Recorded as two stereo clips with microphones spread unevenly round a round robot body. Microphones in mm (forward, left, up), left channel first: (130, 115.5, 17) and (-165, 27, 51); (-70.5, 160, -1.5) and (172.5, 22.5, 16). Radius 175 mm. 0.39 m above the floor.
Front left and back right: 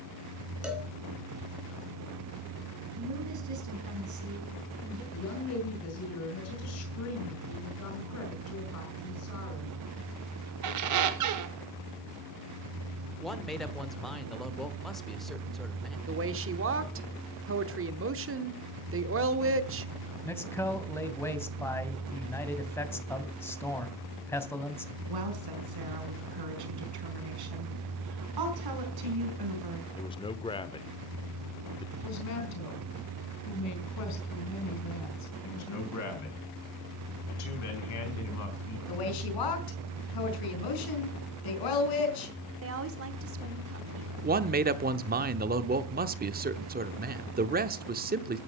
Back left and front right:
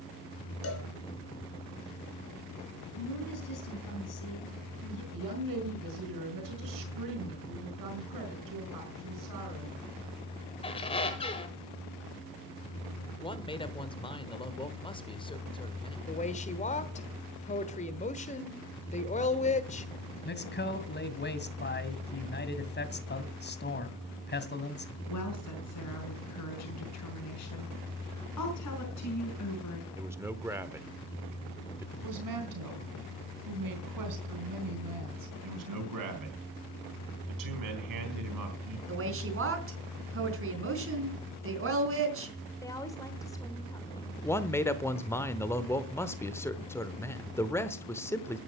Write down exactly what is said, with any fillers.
One made up one's mind the lone wolf must be a certain sort of man. The way she walked, poetry in motion, the oil witch. Mexico laid waste by the united effects of storm, pestilence. Well said, Sarah, with courage and determination. I'll tell it to you over. There was no gravity. It was Manto, who made quest of many lands. There was no gravity. The two men handed him up. The way she walked, poetry in motion, the oil witch. They always liked to swim in company. One made up one's mind the lone wolf must be a certain sort of man. The rest was simply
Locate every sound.
0.6 s a cowbell: 110° left, 3.5 m
2.9 s a woman speaking: 165° left, 4 m
5.1 s a woman speaking: 30° right, 5 m
10.6 s a squeak: 145° right, 1.2 m
13.2 s a man speaking: 95° left, 1.7 m
16.1 s a woman speaking: 175° right, 1.1 m
20.2 s a man speaking: 100° left, 2 m
25.1 s a woman speaking: 165° right, 5 m
29.9 s a man speaking: 50° left, 0.8 m
32.0 s a woman speaking: 25° right, 3.5 m
35.4 s a man speaking: 25° right, 4.5 m
38.9 s a woman speaking: 15° left, 4 m
42.6 s a woman speaking: 140° right, 1.1 m
44.2 s a man speaking: 155° right, 0.8 m